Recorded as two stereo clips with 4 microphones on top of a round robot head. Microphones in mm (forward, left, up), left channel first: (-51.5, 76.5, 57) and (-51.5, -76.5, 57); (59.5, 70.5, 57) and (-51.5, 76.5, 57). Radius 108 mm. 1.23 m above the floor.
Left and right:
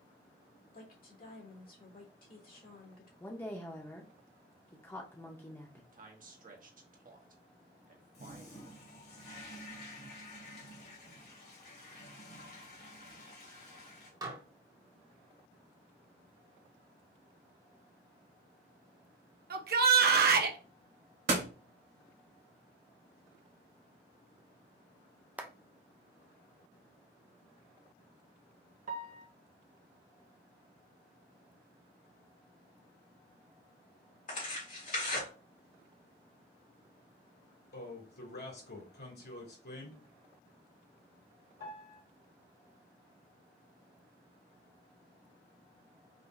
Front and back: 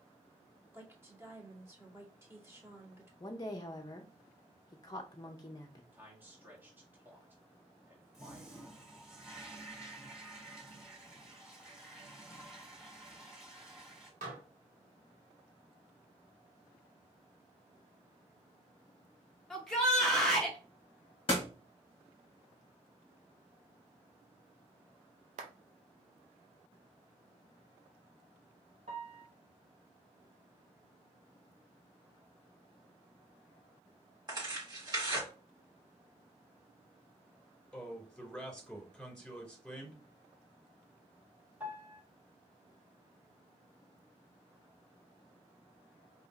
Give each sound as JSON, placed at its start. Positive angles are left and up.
{"t": 0.7, "sound": "a woman speaking", "azimuth_deg": 110, "distance_m": 2.0}
{"t": 3.2, "sound": "a woman speaking", "azimuth_deg": 25, "distance_m": 0.6}
{"t": 5.9, "sound": "a man speaking", "azimuth_deg": -110, "distance_m": 1.3}
{"t": 8.1, "sound": "a toilet flushing", "azimuth_deg": 90, "distance_m": 2.5}
{"t": 14.2, "sound": "dishes clattering", "azimuth_deg": -155, "distance_m": 1.6}
{"t": 19.5, "sound": "a shout", "azimuth_deg": -90, "distance_m": 1.0}
{"t": 21.3, "sound": "a door slam", "azimuth_deg": -55, "distance_m": 1.0}
{"t": 25.4, "sound": "a clap", "azimuth_deg": -170, "distance_m": 0.5}
{"t": 28.9, "sound": "a piano", "azimuth_deg": -120, "distance_m": 0.6}
{"t": 34.3, "sound": "tearing paper", "azimuth_deg": 125, "distance_m": 2.5}
{"t": 37.7, "sound": "a man speaking", "azimuth_deg": 80, "distance_m": 2.5}
{"t": 41.6, "sound": "a piano", "azimuth_deg": 100, "distance_m": 1.9}